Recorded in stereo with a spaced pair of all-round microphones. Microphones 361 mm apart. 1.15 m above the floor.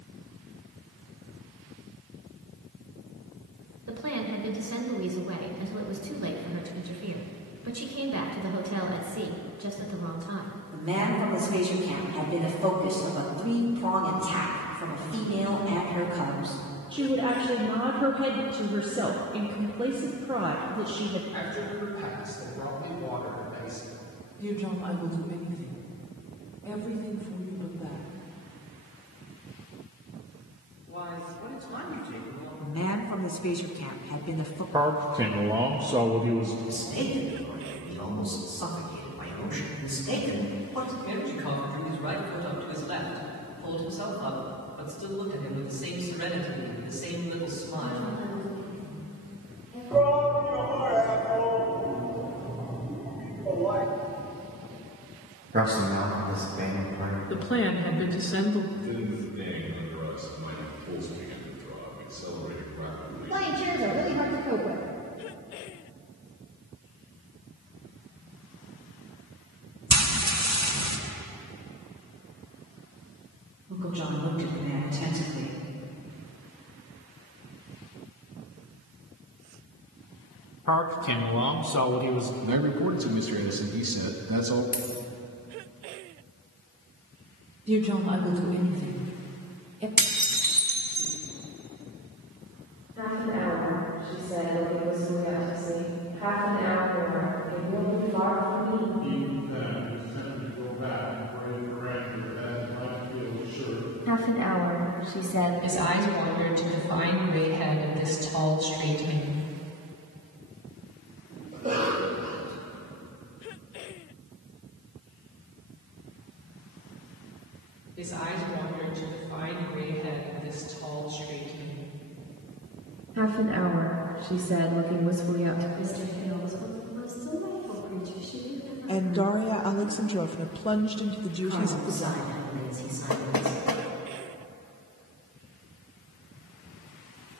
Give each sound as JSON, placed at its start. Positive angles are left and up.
{"t": 3.9, "sound": "a woman speaking", "side_deg": -45, "distance_m": 1.1}
{"t": 10.7, "sound": "a woman speaking", "side_deg": -15, "distance_m": 2.5}
{"t": 16.9, "sound": "a woman speaking", "side_deg": -15, "distance_m": 1.0}
{"t": 21.3, "sound": "a man speaking", "side_deg": 10, "distance_m": 4.5}
{"t": 24.4, "sound": "a woman speaking", "side_deg": 5, "distance_m": 2.0}
{"t": 30.9, "sound": "a man speaking", "side_deg": 30, "distance_m": 3.0}
{"t": 32.6, "sound": "a woman speaking", "side_deg": 45, "distance_m": 0.9}
{"t": 34.7, "sound": "a man speaking", "side_deg": -10, "distance_m": 0.8}
{"t": 36.7, "sound": "a man speaking", "side_deg": 75, "distance_m": 3.0}
{"t": 41.0, "sound": "a man speaking", "side_deg": 80, "distance_m": 3.5}
{"t": 47.8, "sound": "a woman speaking", "side_deg": 20, "distance_m": 4.5}
{"t": 49.9, "sound": "a shout", "side_deg": 0, "distance_m": 1.8}
{"t": 55.5, "sound": "a man speaking", "side_deg": -25, "distance_m": 1.6}
{"t": 57.3, "sound": "a woman speaking", "side_deg": 35, "distance_m": 1.2}
{"t": 58.7, "sound": "a man speaking", "side_deg": -25, "distance_m": 3.5}
{"t": 63.3, "sound": "a woman speaking", "side_deg": -20, "distance_m": 1.2}
{"t": 69.9, "sound": "frying", "side_deg": -50, "distance_m": 0.7}
{"t": 73.7, "sound": "a woman speaking", "side_deg": -25, "distance_m": 2.5}
{"t": 80.7, "sound": "a man speaking", "side_deg": 55, "distance_m": 0.9}
{"t": 82.4, "sound": "a man speaking", "side_deg": -70, "distance_m": 0.9}
{"t": 84.7, "sound": "a dropped coin", "side_deg": 25, "distance_m": 0.7}
{"t": 87.7, "sound": "a woman speaking", "side_deg": -15, "distance_m": 1.7}
{"t": 90.0, "sound": "dishes clattering", "side_deg": -65, "distance_m": 0.9}
{"t": 93.0, "sound": "a woman speaking", "side_deg": -10, "distance_m": 5.0}
{"t": 99.0, "sound": "a man speaking", "side_deg": 50, "distance_m": 3.5}
{"t": 104.1, "sound": "a woman speaking", "side_deg": 55, "distance_m": 1.7}
{"t": 105.6, "sound": "a woman speaking", "side_deg": -80, "distance_m": 2.0}
{"t": 111.5, "sound": "a cough", "side_deg": -20, "distance_m": 2.0}
{"t": 118.0, "sound": "a woman speaking", "side_deg": 30, "distance_m": 3.5}
{"t": 123.2, "sound": "a woman speaking", "side_deg": -40, "distance_m": 0.9}
{"t": 125.8, "sound": "a woman speaking", "side_deg": 45, "distance_m": 3.0}
{"t": 128.9, "sound": "a woman speaking", "side_deg": 15, "distance_m": 0.6}
{"t": 131.4, "sound": "a woman speaking", "side_deg": -30, "distance_m": 3.0}
{"t": 133.1, "sound": "knocking", "side_deg": 70, "distance_m": 0.8}